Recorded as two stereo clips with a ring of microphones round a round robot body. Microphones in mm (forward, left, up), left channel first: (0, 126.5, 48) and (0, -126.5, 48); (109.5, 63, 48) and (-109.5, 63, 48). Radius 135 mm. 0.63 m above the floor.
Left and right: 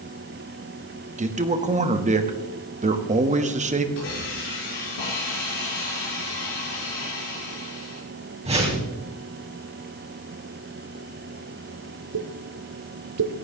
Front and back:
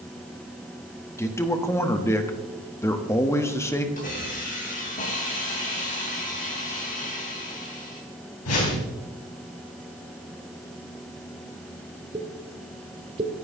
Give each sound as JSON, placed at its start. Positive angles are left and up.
{"t": 1.2, "sound": "a man speaking", "azimuth_deg": -65, "distance_m": 1.3}
{"t": 4.0, "sound": "a hiss", "azimuth_deg": 50, "distance_m": 9.0}
{"t": 8.4, "sound": "a whoosh", "azimuth_deg": -25, "distance_m": 3.5}
{"t": 12.1, "sound": "a pop", "azimuth_deg": -110, "distance_m": 1.3}